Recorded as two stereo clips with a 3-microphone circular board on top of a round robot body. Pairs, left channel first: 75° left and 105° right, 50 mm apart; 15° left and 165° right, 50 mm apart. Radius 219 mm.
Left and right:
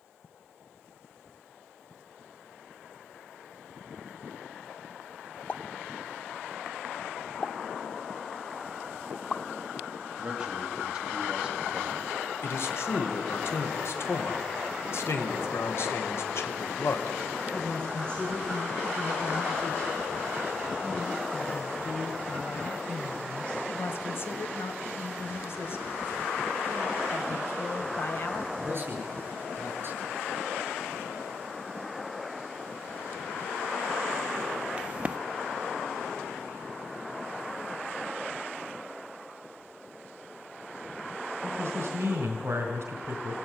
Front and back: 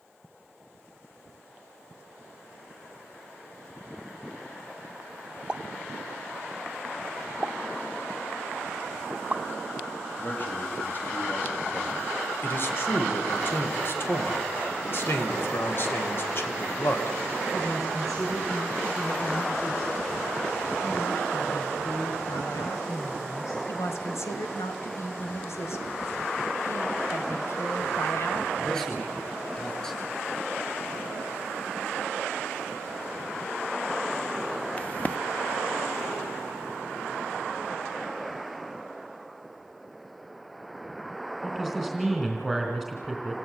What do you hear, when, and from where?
5.5 s a pop: 125° left, 1.6 m
10.2 s a man speaking: 30° right, 4 m
12.4 s a man speaking: 55° left, 4 m
17.5 s a woman speaking: 10° left, 6.5 m
23.7 s a woman speaking: 40° left, 3 m
28.6 s a man speaking: 60° right, 10 m
34.8 s a crack: 40° right, 1.4 m
41.4 s a man speaking: 70° right, 3.5 m